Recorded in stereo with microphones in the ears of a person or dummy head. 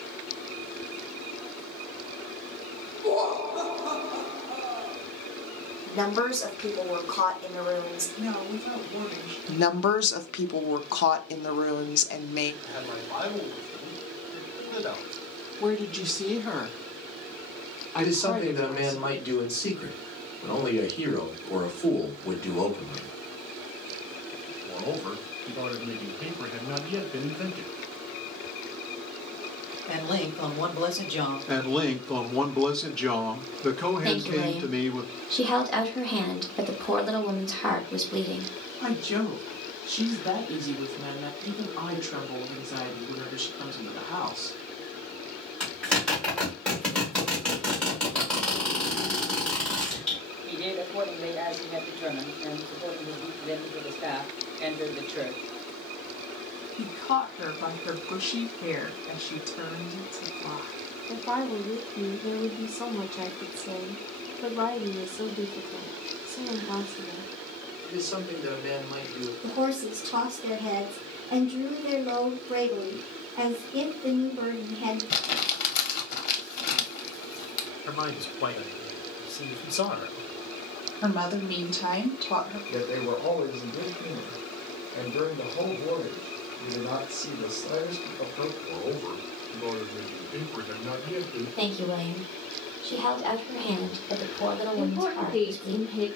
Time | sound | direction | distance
3.0 | laughter | 35° left (ahead or behind) | 2 m
5.9 | a woman speaking | 40° left (ahead or behind) | 2.5 m
8.2 | a woman speaking | 45° right (ahead or behind) | 1.1 m
9.5 | a woman speaking | 65° left (ahead or behind) | 0.6 m
12.6 | a man speaking | 30° left (ahead or behind) | 2.5 m
15.6 | a woman speaking | 5° left (ahead or behind) | 1.0 m
18.0 | a man speaking | 25° left (ahead or behind) | 2.5 m
24.6 | a man speaking | 10° right (ahead or behind) | 1.4 m
29.9 | a man speaking | 55° left (ahead or behind) | 1.3 m
31.5 | a man speaking | 10° left (ahead or behind) | 0.8 m
34.0 | a woman speaking | 5° left (ahead or behind) | 1.5 m
38.8 | a woman speaking | 25° left (ahead or behind) | 1.6 m
45.6 | a zipper | 10° left (ahead or behind) | 2 m
50.5 | a man speaking | centre (ahead or behind) | 2.5 m
56.8 | a woman speaking | 65° left (ahead or behind) | 1.2 m
61.1 | a woman speaking | 15° left (ahead or behind) | 0.6 m
67.9 | a man speaking | 10° left (ahead or behind) | 2 m
69.4 | a woman speaking | 25° right (ahead or behind) | 1.0 m
75.1 | crumpling | 50° left (ahead or behind) | 0.9 m
77.9 | a man speaking | 70° left (ahead or behind) | 0.8 m
81.0 | a woman speaking | 35° left (ahead or behind) | 1.3 m
82.7 | a man speaking | 55° left (ahead or behind) | 1.1 m
88.6 | a man speaking | 20° left (ahead or behind) | 2.5 m
91.6 | a woman speaking | 35° left (ahead or behind) | 2 m
94.8 | a woman speaking | 5° left (ahead or behind) | 0.9 m